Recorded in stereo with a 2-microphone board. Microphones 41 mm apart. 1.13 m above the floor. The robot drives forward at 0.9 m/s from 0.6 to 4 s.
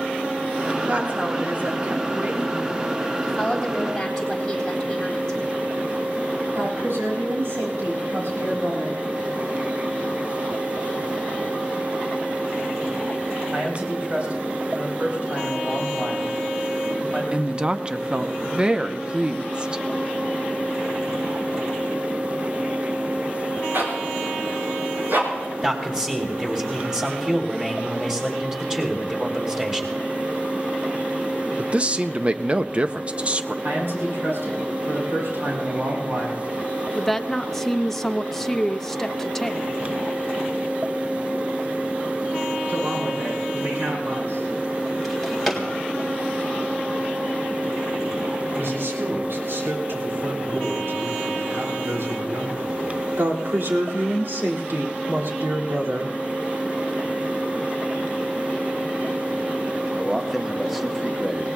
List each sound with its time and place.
0.9 s a woman speaking: 35° right (ahead or behind), 4.5 m; by 2.8 s 55° right (ahead or behind), 3.5 m
3.2 s a woman speaking: 5° left (ahead or behind), 3 m
6.5 s a woman speaking: 75° right (ahead or behind), 7.5 m
13.5 s a man speaking: 30° right (ahead or behind), 5.5 m
17.3 s a woman speaking: 20° right (ahead or behind), 0.7 m
23.7 s a zipper: 60° right (ahead or behind), 5 m
25.6 s a man speaking: 15° right (ahead or behind), 3.5 m
31.6 s a man speaking: 30° right (ahead or behind), 0.6 m
33.6 s a man speaking: 65° right (ahead or behind), 7.5 m
37.0 s a woman speaking: 10° left (ahead or behind), 0.7 m
42.7 s a man speaking: 65° right (ahead or behind), 9.5 m
45.0 s a drawer: centre (ahead or behind), 3 m
48.5 s a man speaking: 85° right, 7.5 m
53.2 s a woman speaking: 75° right (ahead or behind), 2.5 m
60.0 s a man speaking: centre (ahead or behind), 0.9 m